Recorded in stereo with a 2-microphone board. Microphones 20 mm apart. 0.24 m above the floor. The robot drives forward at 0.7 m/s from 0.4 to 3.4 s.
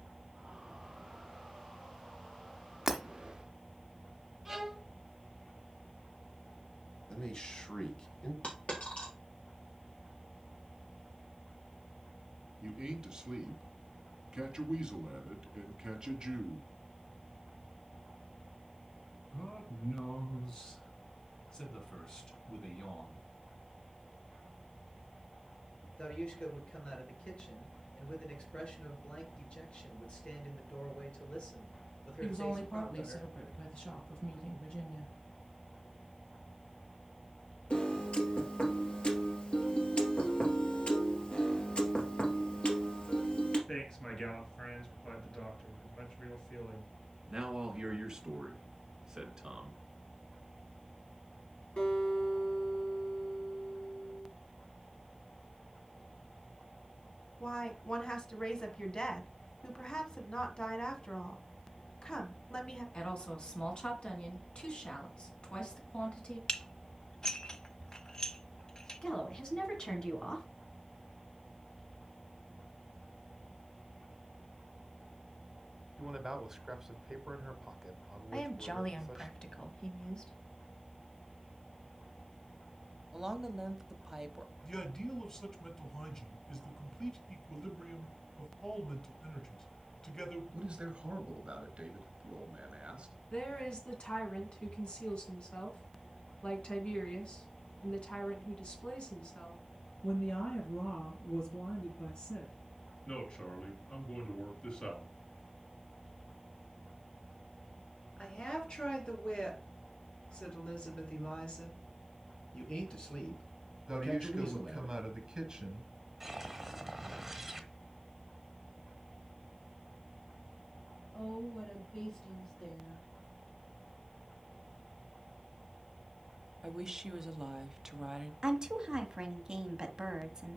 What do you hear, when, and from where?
2.9 s breaking glass: 20° right (ahead or behind), 1.1 m
4.5 s a violin: 15° right (ahead or behind), 1.0 m
7.1 s a man speaking: 40° left (ahead or behind), 1.8 m
8.4 s a dropped coin: 85° left, 4 m
12.6 s a man speaking: 35° right (ahead or behind), 2 m
19.3 s a man speaking: 40° left (ahead or behind), 3 m
26.0 s a man speaking: 65° left (ahead or behind), 4 m
32.2 s a woman speaking: 65° left (ahead or behind), 4 m
37.7 s a piano: 70° left (ahead or behind), 2 m
43.7 s a man speaking: 40° left (ahead or behind), 4 m
47.3 s a man speaking: 25° right (ahead or behind), 2.5 m
51.8 s a guitar: 75° left (ahead or behind), 4.5 m
57.4 s a woman speaking: 45° left (ahead or behind), 1.5 m
62.9 s a woman speaking: 60° left (ahead or behind), 3 m
66.5 s dishes clattering: 35° left (ahead or behind), 0.8 m
69.0 s a woman speaking: 40° left (ahead or behind), 2.5 m
76.0 s a man speaking: 25° right (ahead or behind), 1.2 m
78.3 s a woman speaking: 35° left (ahead or behind), 1.4 m
83.1 s a woman speaking: 20° right (ahead or behind), 1.0 m
84.6 s a man speaking: 25° left (ahead or behind), 2.5 m
90.5 s a man speaking: 60° right (ahead or behind), 2.5 m
93.3 s a woman speaking: 60° left (ahead or behind), 3 m
100.0 s a woman speaking: 70° left (ahead or behind), 3 m
103.0 s a man speaking: 60° left (ahead or behind), 3.5 m
108.2 s a woman speaking: 70° left (ahead or behind), 4 m
112.5 s a man speaking: 50° left (ahead or behind), 3.5 m
113.9 s a man speaking: 35° right (ahead or behind), 1.8 m
116.2 s a whoosh: 10° right (ahead or behind), 1.5 m
121.1 s a woman speaking: 30° left (ahead or behind), 1.4 m
126.6 s a woman speaking: 25° right (ahead or behind), 1.0 m
128.4 s a woman speaking: 35° right (ahead or behind), 1.4 m